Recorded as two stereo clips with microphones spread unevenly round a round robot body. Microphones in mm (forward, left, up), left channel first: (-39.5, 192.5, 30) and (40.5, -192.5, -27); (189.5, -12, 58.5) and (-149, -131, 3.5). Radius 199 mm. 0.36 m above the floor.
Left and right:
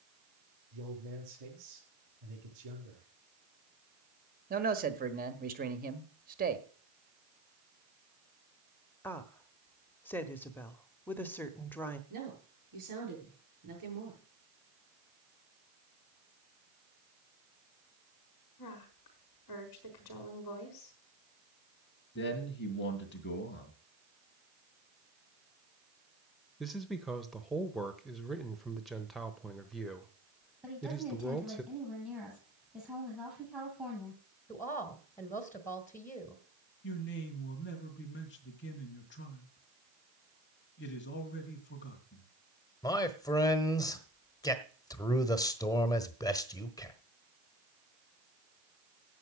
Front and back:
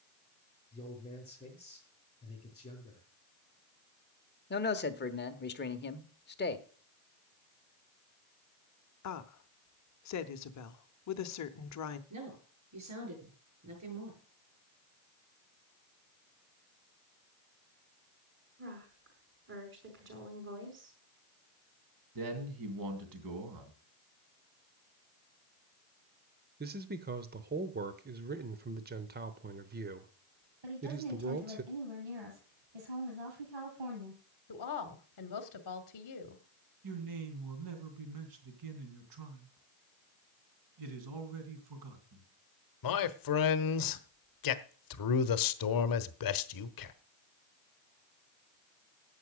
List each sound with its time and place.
0.7 s a man speaking: 60° right, 5.5 m
4.5 s a man speaking: 40° right, 1.3 m
9.0 s a woman speaking: 10° left, 1.0 m
12.1 s a woman speaking: 120° right, 7 m
18.6 s a woman speaking: 140° left, 4.5 m
22.1 s a man speaking: 170° left, 2.5 m
26.6 s a man speaking: 155° right, 0.9 m
30.6 s a woman speaking: 165° right, 8.5 m
34.5 s a woman speaking: 10° left, 1.4 m
36.8 s a man speaking: 170° left, 3 m
42.8 s a man speaking: 15° left, 1.1 m